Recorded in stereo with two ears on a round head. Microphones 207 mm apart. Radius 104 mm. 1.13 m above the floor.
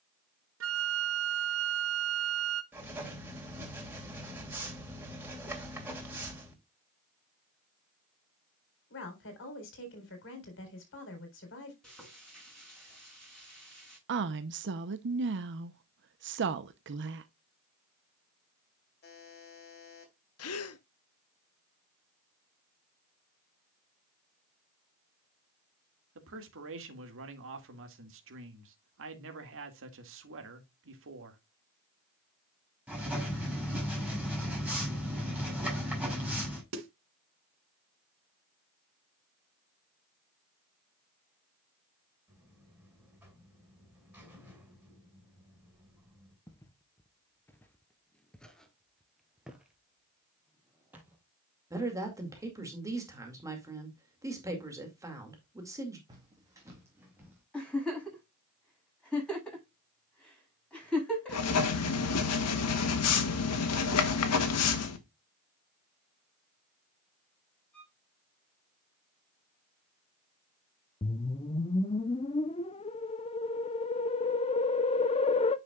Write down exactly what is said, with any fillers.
Ralph had always taken for granted that his father would survive. I'm solid now, solid glad. The perspiration was running off from us in streams. I had never had such a sweater before. Better that than papers in these times, my friend. These papers, if found, would singe.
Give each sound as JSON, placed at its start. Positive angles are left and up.
{"t": 0.6, "sound": "a flute", "side_deg": -65, "distance_m": 1.0}
{"t": 2.7, "sound": "writing", "side_deg": -10, "distance_m": 2.5}
{"t": 8.9, "sound": "a woman speaking", "side_deg": 60, "distance_m": 3.5}
{"t": 11.8, "sound": "frying", "side_deg": 0, "distance_m": 6.5}
{"t": 14.1, "sound": "a woman speaking", "side_deg": -55, "distance_m": 0.7}
{"t": 19.0, "sound": "a buzzer", "side_deg": 50, "distance_m": 3.0}
{"t": 20.4, "sound": "a gasp", "side_deg": 70, "distance_m": 1.0}
{"t": 26.1, "sound": "a man speaking", "side_deg": -60, "distance_m": 2.0}
{"t": 32.9, "sound": "writing", "side_deg": -5, "distance_m": 6.0}
{"t": 36.7, "sound": "a snare drum", "side_deg": -60, "distance_m": 2.0}
{"t": 42.3, "sound": "a buzzer", "side_deg": -5, "distance_m": 5.5}
{"t": 46.5, "sound": "footsteps", "side_deg": 15, "distance_m": 1.4}
{"t": 51.7, "sound": "a woman speaking", "side_deg": -15, "distance_m": 2.0}
{"t": 56.1, "sound": "footsteps", "side_deg": -20, "distance_m": 3.5}
{"t": 57.5, "sound": "a giggle", "side_deg": 5, "distance_m": 6.5}
{"t": 61.3, "sound": "writing", "side_deg": 75, "distance_m": 1.6}
{"t": 67.7, "sound": "a violin", "side_deg": 5, "distance_m": 3.5}
{"t": 71.0, "sound": "a whoosh", "side_deg": 25, "distance_m": 0.6}